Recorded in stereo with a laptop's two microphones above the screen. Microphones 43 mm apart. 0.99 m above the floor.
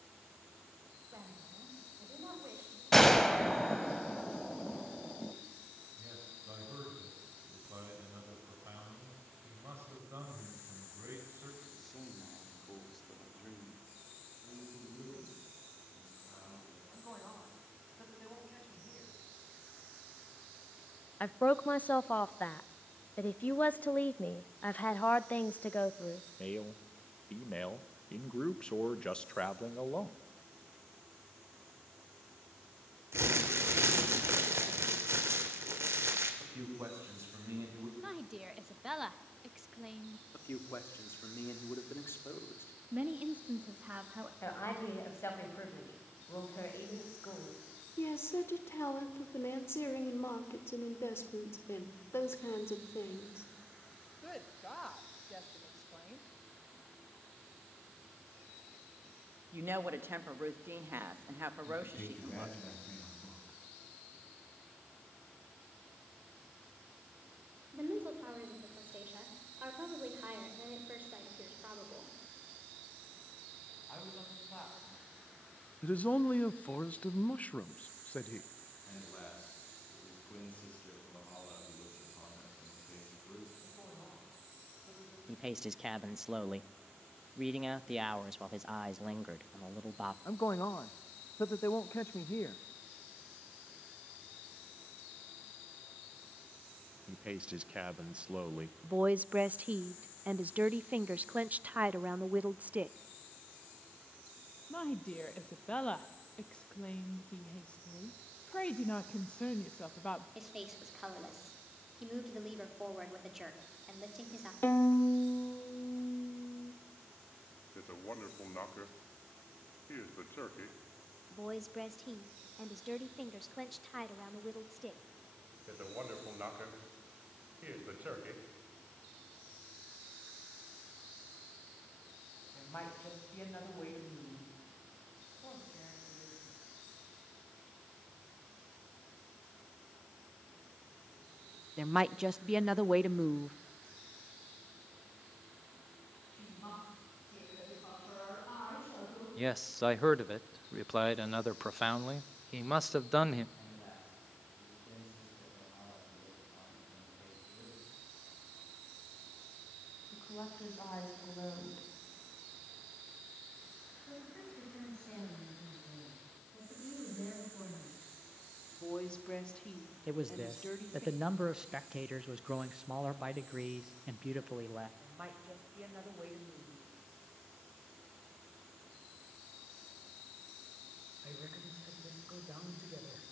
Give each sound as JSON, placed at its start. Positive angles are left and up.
{"t": 1.1, "sound": "a woman speaking", "side_deg": -70, "distance_m": 7.0}
{"t": 2.9, "sound": "a gunshot", "side_deg": 5, "distance_m": 1.9}
{"t": 6.0, "sound": "a man speaking", "side_deg": -80, "distance_m": 8.0}
{"t": 11.6, "sound": "a man speaking", "side_deg": 5, "distance_m": 3.5}
{"t": 14.4, "sound": "a man speaking", "side_deg": 70, "distance_m": 9.0}
{"t": 16.9, "sound": "a man speaking", "side_deg": 10, "distance_m": 8.5}
{"t": 21.2, "sound": "a woman speaking", "side_deg": 40, "distance_m": 0.8}
{"t": 26.4, "sound": "a man speaking", "side_deg": 20, "distance_m": 1.0}
{"t": 33.1, "sound": "crumpling", "side_deg": -80, "distance_m": 3.0}
{"t": 36.4, "sound": "a man speaking", "side_deg": -75, "distance_m": 6.0}
{"t": 38.0, "sound": "a woman speaking", "side_deg": -10, "distance_m": 1.0}
{"t": 40.3, "sound": "a man speaking", "side_deg": 65, "distance_m": 2.0}
{"t": 42.9, "sound": "a woman speaking", "side_deg": -35, "distance_m": 1.4}
{"t": 44.4, "sound": "a woman speaking", "side_deg": 75, "distance_m": 5.0}
{"t": 48.0, "sound": "a woman speaking", "side_deg": 75, "distance_m": 2.5}
{"t": 54.2, "sound": "a woman speaking", "side_deg": 5, "distance_m": 1.7}
{"t": 59.5, "sound": "a woman speaking", "side_deg": -65, "distance_m": 1.8}
{"t": 61.7, "sound": "a man speaking", "side_deg": 30, "distance_m": 8.5}
{"t": 67.7, "sound": "a woman speaking", "side_deg": -45, "distance_m": 3.5}
{"t": 73.9, "sound": "a man speaking", "side_deg": 20, "distance_m": 6.5}
{"t": 75.8, "sound": "a man speaking", "side_deg": 35, "distance_m": 0.8}
{"t": 78.9, "sound": "a man speaking", "side_deg": 35, "distance_m": 9.5}
{"t": 83.6, "sound": "a man speaking", "side_deg": 40, "distance_m": 4.5}
{"t": 85.3, "sound": "a man speaking", "side_deg": -10, "distance_m": 0.9}
{"t": 90.2, "sound": "a man speaking", "side_deg": 75, "distance_m": 0.7}
{"t": 97.1, "sound": "a man speaking", "side_deg": -25, "distance_m": 0.7}
{"t": 98.8, "sound": "a woman speaking", "side_deg": -35, "distance_m": 0.6}
{"t": 104.7, "sound": "a woman speaking", "side_deg": 25, "distance_m": 0.9}
{"t": 110.3, "sound": "a woman speaking", "side_deg": -5, "distance_m": 2.5}
{"t": 114.6, "sound": "a violin", "side_deg": 50, "distance_m": 1.3}
{"t": 117.8, "sound": "a man speaking", "side_deg": 55, "distance_m": 2.0}
{"t": 121.3, "sound": "a woman speaking", "side_deg": 0, "distance_m": 1.8}
{"t": 125.7, "sound": "a man speaking", "side_deg": -35, "distance_m": 4.0}
{"t": 132.5, "sound": "a woman speaking", "side_deg": 45, "distance_m": 7.5}
{"t": 135.4, "sound": "a man speaking", "side_deg": 80, "distance_m": 7.0}
{"t": 141.8, "sound": "a woman speaking", "side_deg": -15, "distance_m": 0.5}
{"t": 146.3, "sound": "a woman speaking", "side_deg": 60, "distance_m": 9.0}
{"t": 149.4, "sound": "a man speaking", "side_deg": 0, "distance_m": 0.6}
{"t": 153.6, "sound": "a man speaking", "side_deg": 65, "distance_m": 8.5}
{"t": 160.1, "sound": "a woman speaking", "side_deg": 60, "distance_m": 7.0}
{"t": 164.1, "sound": "a woman speaking", "side_deg": 25, "distance_m": 9.0}
{"t": 168.7, "sound": "a woman speaking", "side_deg": 25, "distance_m": 2.0}
{"t": 170.1, "sound": "a man speaking", "side_deg": -15, "distance_m": 0.9}
{"t": 175.0, "sound": "a woman speaking", "side_deg": -30, "distance_m": 5.5}
{"t": 181.2, "sound": "a woman speaking", "side_deg": -65, "distance_m": 4.0}